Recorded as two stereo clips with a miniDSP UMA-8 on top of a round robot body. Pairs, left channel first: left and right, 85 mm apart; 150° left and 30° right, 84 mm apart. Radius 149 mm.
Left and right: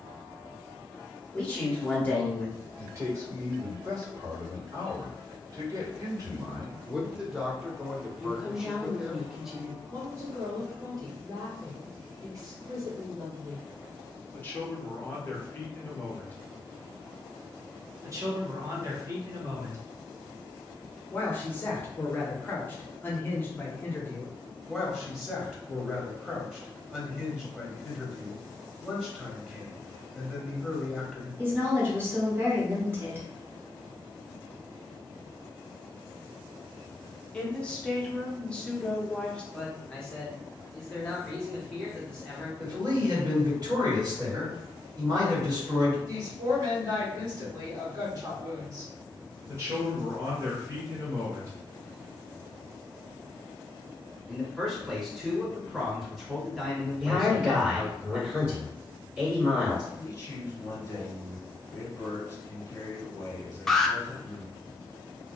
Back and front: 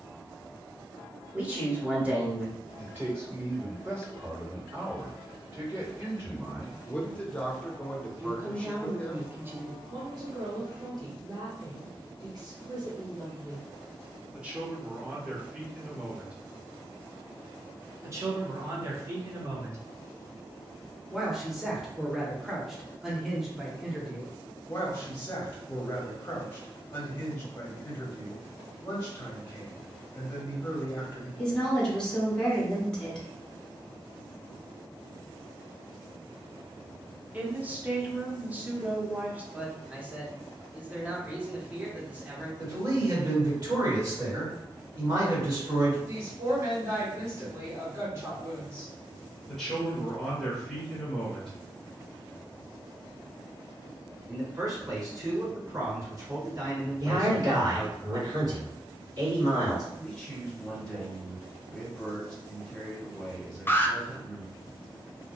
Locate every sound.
1.3 s a man speaking: 30° left, 1.6 m
2.8 s a man speaking: 75° right, 1.9 m
6.9 s a man speaking: 160° right, 0.9 m
8.2 s a woman speaking: 10° right, 0.9 m
9.9 s a woman speaking: 55° right, 1.4 m
14.3 s a man speaking: 35° left, 1.1 m
18.0 s a man speaking: 65° right, 1.2 m
21.1 s a man speaking: 55° left, 0.9 m
24.7 s a man speaking: 170° right, 1.1 m
31.4 s a woman speaking: 135° right, 1.1 m
37.3 s a woman speaking: 25° left, 0.9 m
39.5 s a man speaking: 25° left, 1.1 m
42.6 s a man speaking: 65° right, 1.9 m
46.1 s a woman speaking: 75° right, 1.8 m
49.5 s a man speaking: 125° right, 1.6 m
54.3 s a man speaking: 5° right, 1.9 m
57.0 s a man speaking: 25° right, 1.9 m
60.0 s a man speaking: 65° left, 1.9 m
63.7 s an alarm: 165° left, 0.6 m